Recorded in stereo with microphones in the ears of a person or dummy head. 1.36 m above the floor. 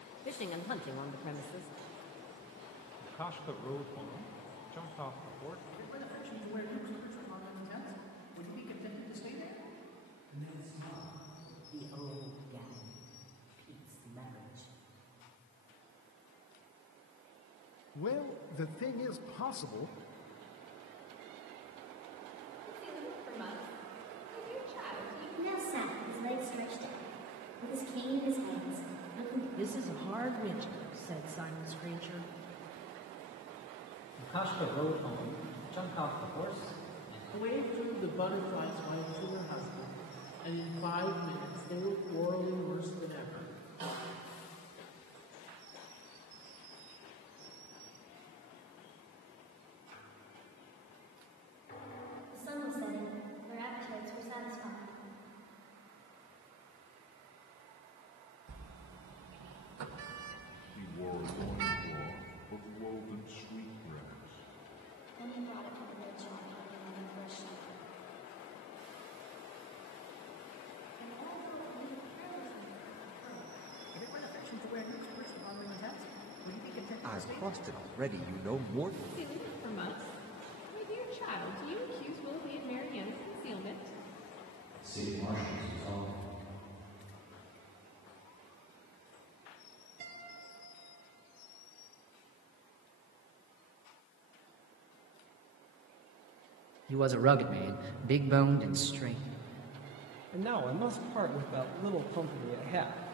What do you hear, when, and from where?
0.2 s a woman speaking: 30° left (ahead or behind), 0.5 m
3.0 s a man speaking: 10° left (ahead or behind), 0.8 m
5.7 s a man speaking: 70° left (ahead or behind), 2.5 m
10.3 s a man speaking: 80° right, 4.5 m
11.7 s a man speaking: 15° right (ahead or behind), 3 m
17.9 s a man speaking: 70° left (ahead or behind), 0.6 m
22.7 s a woman speaking: 10° right (ahead or behind), 4.5 m
25.4 s a woman speaking: 60° right (ahead or behind), 3 m
29.6 s a woman speaking: 10° right (ahead or behind), 1.2 m
34.2 s a man speaking: 20° left (ahead or behind), 2 m
37.3 s a woman speaking: 40° left (ahead or behind), 1.5 m
43.8 s a snare drum: 45° right (ahead or behind), 6 m
49.9 s a squeak: 40° left (ahead or behind), 1.3 m
52.3 s a woman speaking: 25° right (ahead or behind), 5 m
58.5 s a sliding door: 70° right (ahead or behind), 0.9 m
60.8 s a man speaking: 35° left (ahead or behind), 1.0 m
65.2 s a woman speaking: 25° left (ahead or behind), 2 m
71.0 s a woman speaking: 55° left (ahead or behind), 2 m
73.9 s a man speaking: 55° left (ahead or behind), 1.1 m
77.0 s a man speaking: 10° right (ahead or behind), 0.6 m
79.0 s a woman speaking: 35° left (ahead or behind), 0.9 m
84.8 s a man speaking: 20° right (ahead or behind), 5.5 m
90.0 s a guitar: 45° right (ahead or behind), 3 m
96.9 s a man speaking: 55° right (ahead or behind), 0.6 m
100.3 s a man speaking: 30° right (ahead or behind), 0.7 m